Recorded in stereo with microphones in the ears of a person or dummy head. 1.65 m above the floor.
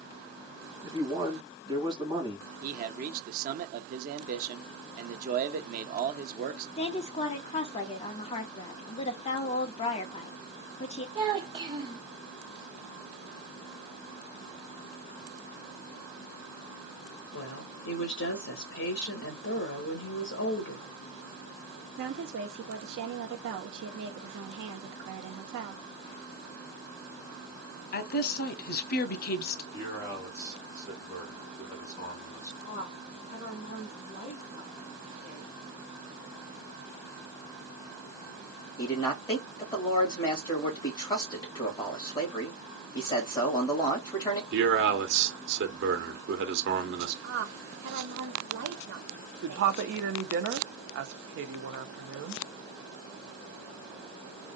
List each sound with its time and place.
0.8 s a man speaking: 25° right (ahead or behind), 2.5 m
2.6 s a man speaking: 50° right (ahead or behind), 0.8 m
6.8 s a woman speaking: 25° left (ahead or behind), 0.8 m
11.2 s a child speaking: 25° right (ahead or behind), 0.8 m
17.3 s a woman speaking: 60° left (ahead or behind), 1.6 m
22.0 s a woman speaking: 70° right (ahead or behind), 0.9 m
27.9 s a woman speaking: 60° left (ahead or behind), 0.8 m
29.7 s a man speaking: 15° left (ahead or behind), 3 m
32.6 s a woman speaking: 35° left (ahead or behind), 1.7 m
38.8 s a man speaking: 20° left (ahead or behind), 2 m
44.5 s a man speaking: 70° right (ahead or behind), 1.2 m
47.2 s a woman speaking: 60° right (ahead or behind), 1.4 m
49.4 s a woman speaking: 60° right (ahead or behind), 0.7 m